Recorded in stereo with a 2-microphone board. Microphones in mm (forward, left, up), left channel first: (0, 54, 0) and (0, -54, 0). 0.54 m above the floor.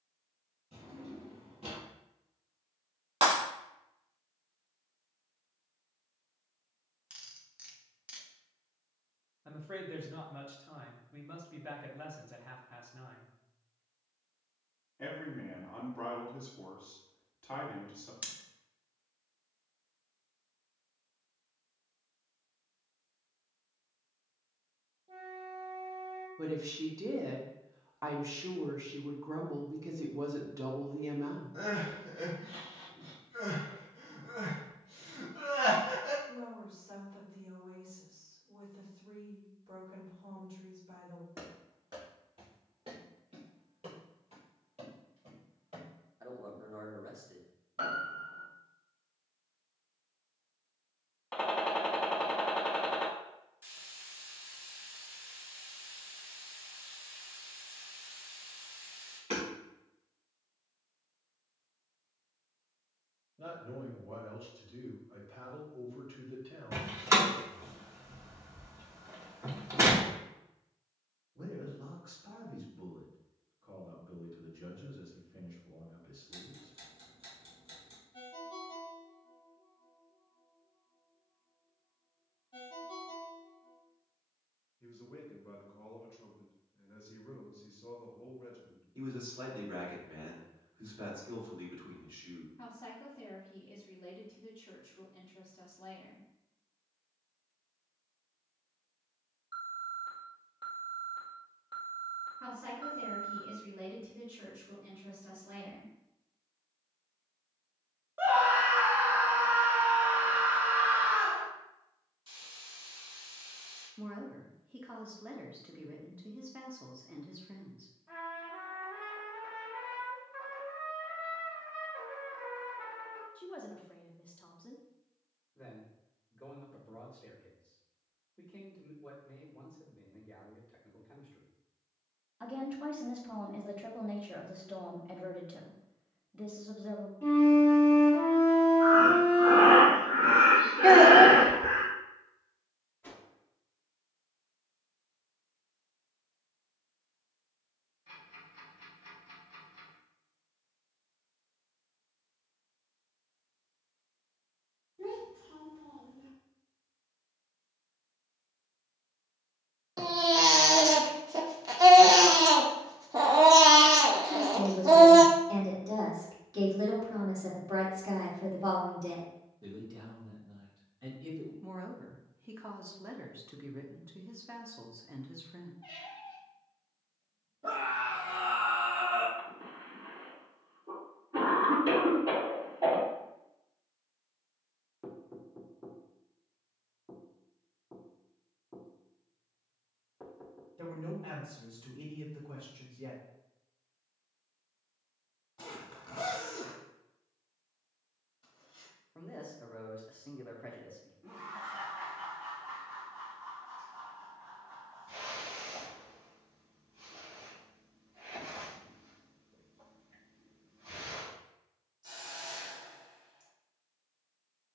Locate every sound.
0.7 s a drawer: 80° right, 2 m
3.2 s breaking glass: 80° right, 1.7 m
7.1 s cutlery clinking: 10° right (ahead or behind), 0.6 m
9.4 s a man speaking: 20° right (ahead or behind), 0.7 m
15.0 s a man speaking: 15° left (ahead or behind), 1.5 m
18.2 s scissors: 15° right (ahead or behind), 0.7 m
25.1 s a flute: 65° right (ahead or behind), 0.5 m
26.4 s a woman speaking: 30° right (ahead or behind), 0.7 m
31.5 s crying: 70° right (ahead or behind), 2 m
36.3 s a woman speaking: 55° right (ahead or behind), 1.8 m
41.4 s running footsteps: 25° right (ahead or behind), 1.2 m; by 45.9 s 80° right, 4 m
46.2 s a man speaking: 30° right (ahead or behind), 1.0 m
47.8 s a piano: 55° right (ahead or behind), 1.0 m
51.3 s a gunshot: 10° left (ahead or behind), 0.6 m
53.6 s frying: 20° right (ahead or behind), 1.4 m
59.3 s hammering: 85° right, 2.0 m
63.4 s a man speaking: 70° right (ahead or behind), 1.7 m
66.7 s a door slam: 25° right (ahead or behind), 0.6 m
71.3 s a man speaking: 45° right (ahead or behind), 2 m
76.3 s ticking: 60° right (ahead or behind), 1.6 m
78.1 s a ringtone: 45° left (ahead or behind), 0.9 m
84.8 s a man speaking: 25° left (ahead or behind), 1.0 m
89.0 s a man speaking: 45° right (ahead or behind), 1.8 m
92.6 s a woman speaking: 45° left (ahead or behind), 1.0 m
99.5 s an alarm: 45° right (ahead or behind), 1.3 m
102.4 s a woman speaking: 20° right (ahead or behind), 1.7 m
108.2 s a scream: 20° right (ahead or behind), 0.6 m
112.3 s frying: 55° right (ahead or behind), 1.9 m
114.0 s a woman speaking: 15° right (ahead or behind), 0.6 m
118.1 s a trumpet: 15° right (ahead or behind), 1.1 m
123.3 s a woman speaking: 15° left (ahead or behind), 0.6 m
125.5 s a man speaking: 15° left (ahead or behind), 1.2 m
132.4 s a woman speaking: 15° right (ahead or behind), 1.0 m
137.2 s a flute: 25° left (ahead or behind), 0.9 m
138.8 s breathing: 70° right (ahead or behind), 1.6 m
140.8 s a child speaking: 10° right (ahead or behind), 0.9 m
143.0 s a whoosh: 20° left (ahead or behind), 0.6 m
148.1 s ticking: 70° right (ahead or behind), 1.8 m
155.0 s a child speaking: 65° right (ahead or behind), 2 m
160.0 s a baby crying: 35° right (ahead or behind), 0.5 m
164.2 s a woman speaking: 35° right (ahead or behind), 1.6 m
169.6 s a man speaking: 40° right (ahead or behind), 1.4 m
171.6 s a woman speaking: 25° right (ahead or behind), 0.6 m
175.8 s a squeak: 45° left (ahead or behind), 0.7 m
177.6 s a scream: 50° right (ahead or behind), 2.0 m
179.4 s a cough: 40° right (ahead or behind), 1.8 m
185.0 s knocking: 10° right (ahead or behind), 1.1 m
190.8 s a man speaking: 50° right (ahead or behind), 1.5 m
195.6 s a zipper: 45° left (ahead or behind), 0.9 m
199.2 s a man speaking: 15° left (ahead or behind), 0.7 m
201.2 s laughter: 25° right (ahead or behind), 0.9 m
205.1 s a whoosh: 70° right (ahead or behind), 1.8 m
212.0 s a hiss: 40° right (ahead or behind), 1.0 m